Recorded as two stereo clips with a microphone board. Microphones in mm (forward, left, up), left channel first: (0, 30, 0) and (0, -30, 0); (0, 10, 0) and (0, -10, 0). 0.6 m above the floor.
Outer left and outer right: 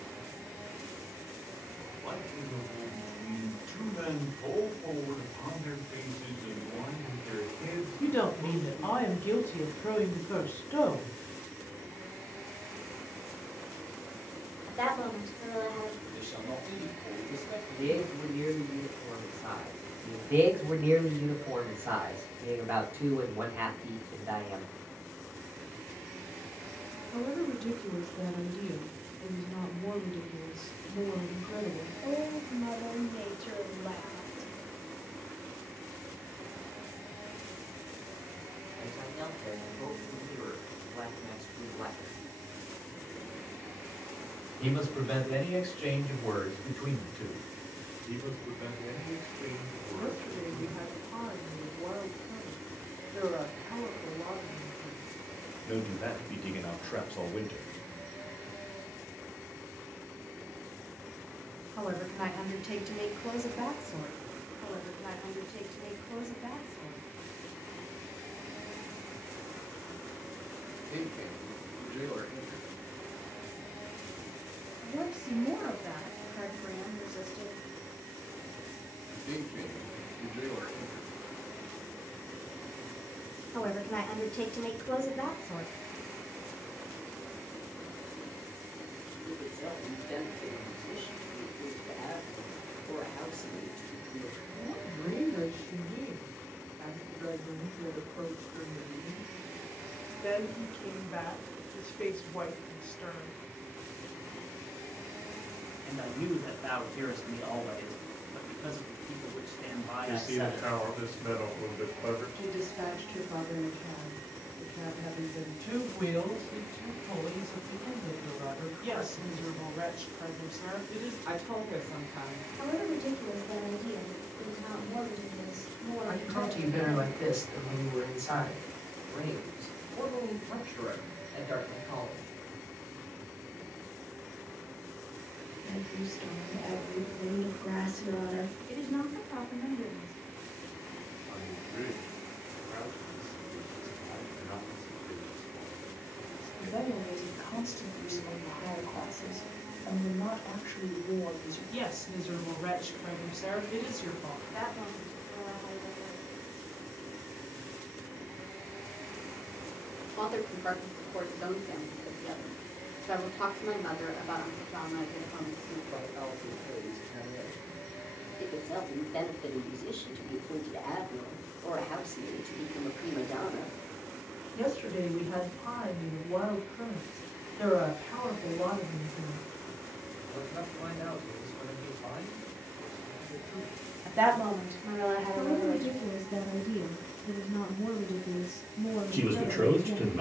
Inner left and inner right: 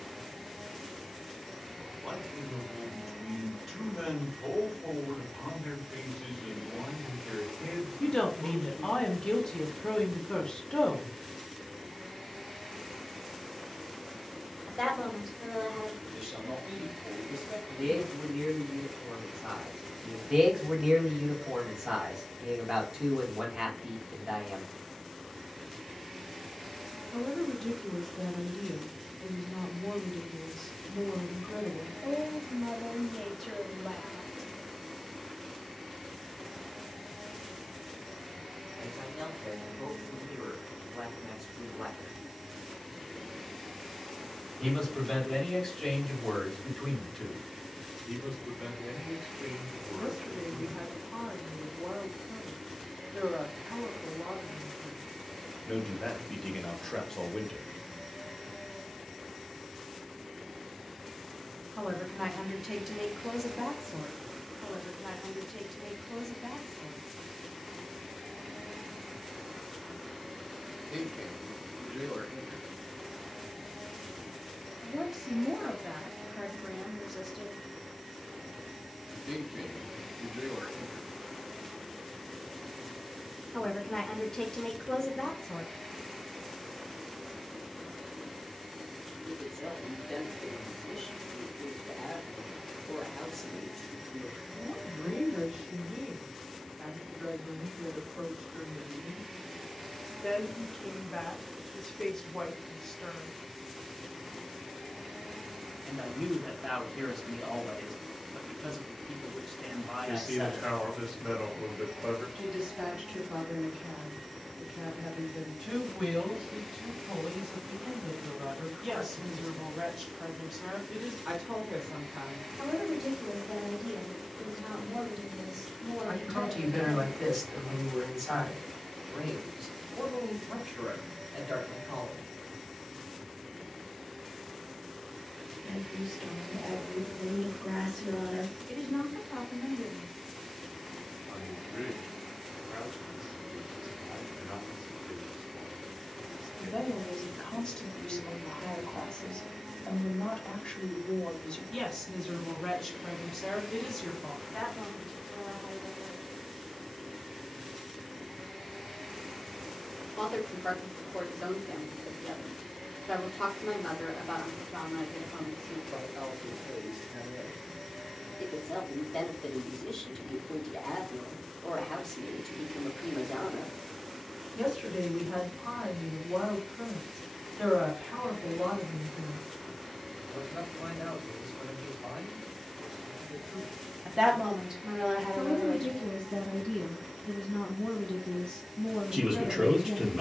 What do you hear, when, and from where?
1.7 s a man speaking: 15° right (ahead or behind), 1.7 m
8.0 s a woman speaking: 35° left (ahead or behind), 0.7 m
14.7 s a woman speaking: 25° right (ahead or behind), 1.4 m
16.0 s a man speaking: 45° right (ahead or behind), 1.5 m
17.8 s a man speaking: 35° right (ahead or behind), 1.1 m
20.3 s a man speaking: 35° right (ahead or behind), 0.9 m
27.1 s a woman speaking: 5° left (ahead or behind), 0.6 m
32.0 s a woman speaking: 5° right (ahead or behind), 0.9 m
38.8 s a man speaking: 10° right (ahead or behind), 1.5 m
44.6 s a man speaking: 5° left (ahead or behind), 1.4 m
48.1 s a man speaking: 45° right (ahead or behind), 0.8 m
50.0 s a woman speaking: 35° right (ahead or behind), 0.7 m
55.7 s a man speaking: 20° left (ahead or behind), 0.6 m
61.8 s a woman speaking: 10° right (ahead or behind), 0.7 m
64.6 s a woman speaking: 10° right (ahead or behind), 1.0 m
70.9 s a man speaking: 30° right (ahead or behind), 0.8 m
74.8 s a woman speaking: 15° right (ahead or behind), 0.6 m
79.3 s a man speaking: 25° right (ahead or behind), 0.5 m
83.5 s a woman speaking: 10° left (ahead or behind), 0.6 m
89.3 s a woman speaking: 15° left (ahead or behind), 0.8 m
94.5 s a woman speaking: 45° right (ahead or behind), 1.6 m
100.2 s a woman speaking: 15° left (ahead or behind), 0.5 m
105.8 s a man speaking: 5° right (ahead or behind), 0.5 m
110.1 s a man speaking: 20° right (ahead or behind), 1.1 m
112.3 s a woman speaking: 45° right (ahead or behind), 1.8 m
115.6 s a man speaking: 45° right (ahead or behind), 1.5 m
118.8 s a woman speaking: 15° right (ahead or behind), 1.0 m
121.2 s a woman speaking: 30° right (ahead or behind), 1.3 m
122.6 s a woman speaking: 20° right (ahead or behind), 1.8 m
126.1 s a man speaking: 25° right (ahead or behind), 1.7 m
129.1 s a man speaking: 20° right (ahead or behind), 1.5 m
135.6 s a woman speaking: 10° right (ahead or behind), 1.5 m
138.7 s a woman speaking: centre (ahead or behind), 1.2 m
141.3 s a man speaking: 50° right (ahead or behind), 1.7 m
146.6 s a woman speaking: 45° left (ahead or behind), 0.9 m
151.7 s a woman speaking: 5° left (ahead or behind), 0.6 m
154.4 s a woman speaking: 25° right (ahead or behind), 1.2 m
160.2 s a woman speaking: 5° left (ahead or behind), 1.1 m
165.9 s a man speaking: 50° right (ahead or behind), 0.8 m
168.4 s a woman speaking: 15° left (ahead or behind), 1.0 m
174.6 s a woman speaking: 10° right (ahead or behind), 1.9 m
180.3 s a man speaking: 25° right (ahead or behind), 1.5 m
184.1 s a woman speaking: 35° right (ahead or behind), 0.8 m
185.4 s a woman speaking: 45° left (ahead or behind), 0.9 m
189.1 s a man speaking: 40° right (ahead or behind), 0.9 m